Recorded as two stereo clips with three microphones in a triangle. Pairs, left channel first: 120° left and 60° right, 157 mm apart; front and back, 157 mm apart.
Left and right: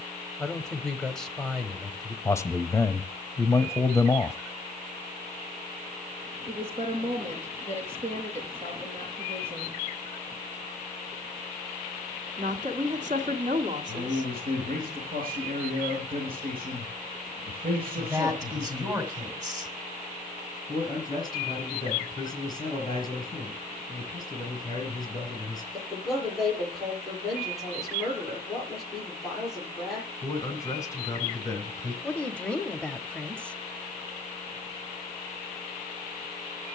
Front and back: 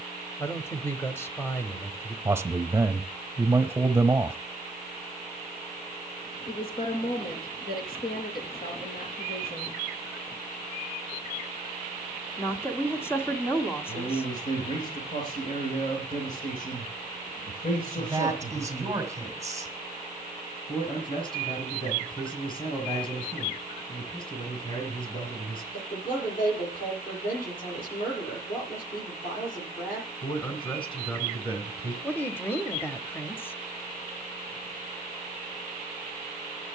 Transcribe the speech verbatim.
I don't think we've got spying enough to get. Possibly then, we might hold them off. It was but a moment that expanded itself in that vision. Not that we had suffered no losses. As they raced across the area of devastation, the face of That Sharpton. Is your case. Ford undressed and got into bed, placing his saddlebags on his knee, and the pistol that he carried in his belt in his. If the blood of Abel called for vengeance on its murderer, what must be the vials of wrath? Ford undressed and got into bed. What are you dreaming about, Prince?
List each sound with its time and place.
0.4 s a man speaking: 40° left, 1.1 m
2.2 s a man speaking: 140° left, 0.9 m
6.5 s a woman speaking: 20° right, 5.5 m
12.4 s a woman speaking: 70° right, 1.9 m
13.9 s a man speaking: 40° right, 5 m
18.0 s a man speaking: 115° right, 1.9 m
20.7 s a man speaking: 55° left, 5 m
25.7 s a woman speaking: 30° left, 8.5 m
30.2 s a man speaking: 55° left, 2.5 m
32.0 s a woman speaking: 55° left, 0.9 m